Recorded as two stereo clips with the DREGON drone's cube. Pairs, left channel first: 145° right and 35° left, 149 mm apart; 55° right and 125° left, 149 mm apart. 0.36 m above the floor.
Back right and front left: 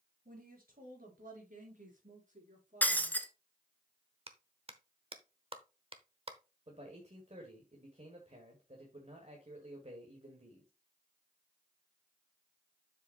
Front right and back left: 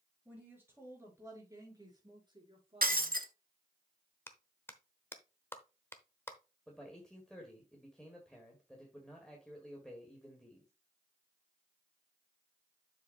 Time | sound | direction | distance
0.2 | a woman speaking | 45° left | 5 m
2.8 | breaking glass | 135° left | 1.0 m
4.3 | a clap | 10° left | 1.0 m
6.7 | a man speaking | 30° left | 2.0 m